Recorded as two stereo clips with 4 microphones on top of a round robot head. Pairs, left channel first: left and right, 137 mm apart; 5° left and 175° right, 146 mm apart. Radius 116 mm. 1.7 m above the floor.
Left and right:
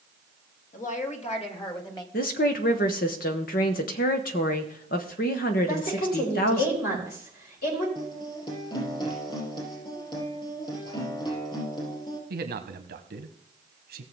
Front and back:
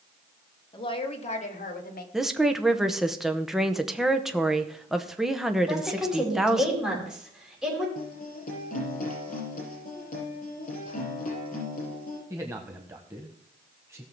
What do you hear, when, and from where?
0.7 s a woman speaking: 65° left, 2 m; by 2.0 s 25° left, 2 m
2.1 s a woman speaking: 100° left, 0.9 m
5.7 s a woman speaking: 100° left, 6.5 m
8.0 s a guitar: 35° left, 5.5 m
12.3 s a man speaking: 95° right, 1.3 m